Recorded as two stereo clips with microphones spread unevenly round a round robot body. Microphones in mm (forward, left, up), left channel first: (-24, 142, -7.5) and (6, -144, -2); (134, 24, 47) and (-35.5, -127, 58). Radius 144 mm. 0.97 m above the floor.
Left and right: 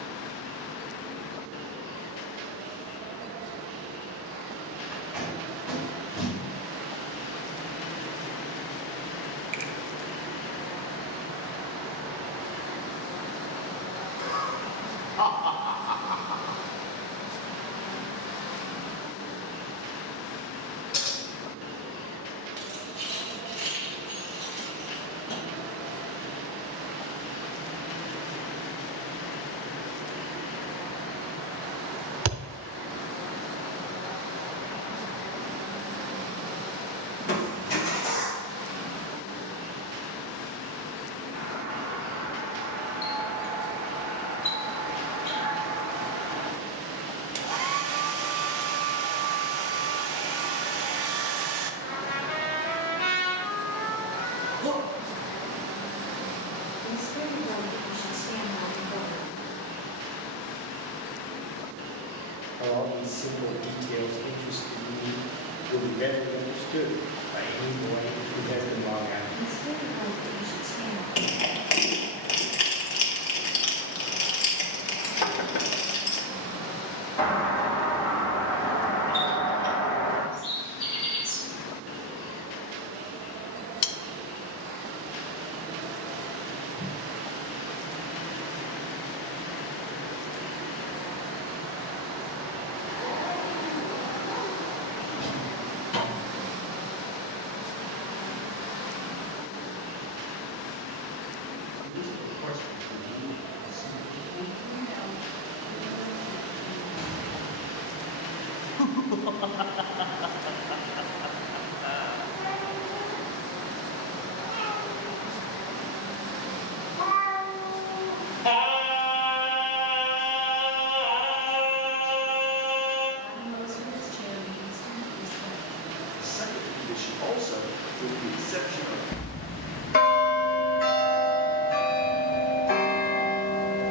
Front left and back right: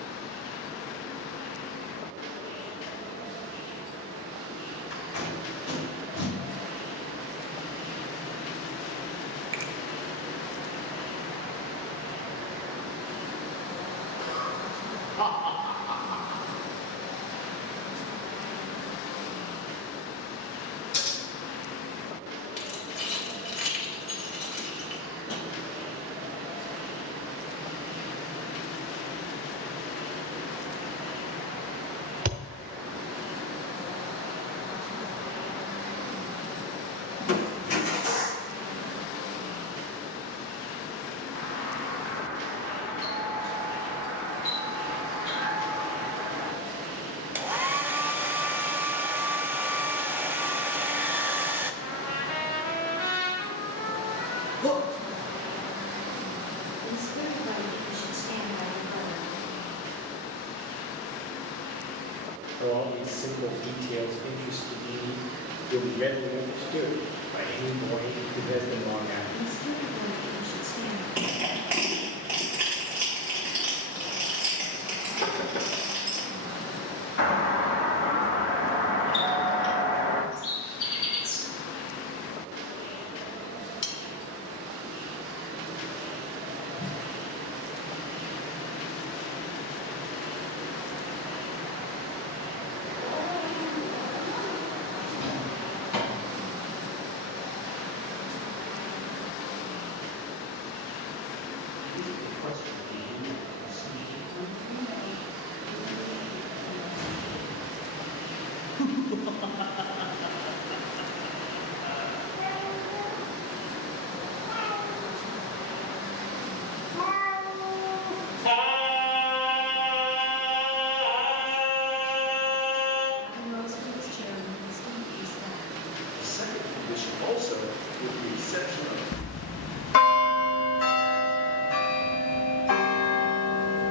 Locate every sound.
4.9 s tape being pulled: 5° left, 3.5 m
9.5 s a finger snap: 110° right, 0.7 m
14.2 s laughter: 110° left, 1.4 m
20.9 s scissors: 60° left, 3.5 m
22.6 s keys jangling: 15° right, 3 m
25.3 s tapping: 45° left, 1.3 m
32.2 s a thud: 100° right, 0.8 m
37.2 s crushing: 40° left, 2.5 m
41.3 s a doorbell: 95° left, 4 m
47.4 s a hair dryer: 55° right, 0.6 m
51.8 s a trumpet: 40° left, 3.5 m
54.6 s a shout: 30° right, 3 m
56.8 s a woman speaking: 30° left, 4 m
62.6 s a man speaking: 95° left, 2.5 m
69.3 s a woman speaking: 10° left, 1.7 m
71.2 s crushing: 140° left, 1.3 m
75.2 s knocking: 100° left, 1.1 m
77.2 s a doorbell: 20° left, 2.5 m
80.3 s a bird: 25° left, 3.5 m
83.8 s cutlery clinking: 95° left, 0.6 m
86.7 s a whoosh: 20° right, 1.7 m
92.8 s a zipper: 95° left, 2.5 m
95.0 s a drawer: 50° left, 3 m
101.8 s a man speaking: 55° left, 4.5 m
104.3 s a woman speaking: 45° left, 3 m
107.0 s an explosion: 85° left, 2.5 m
108.8 s laughter: 100° left, 0.7 m
112.4 s a cat meowing: 30° left, 4 m
118.4 s singing: 85° left, 1.8 m
123.2 s a woman speaking: 30° left, 2 m
126.2 s a man speaking: 10° left, 2.5 m
129.1 s a bell: 40° left, 0.6 m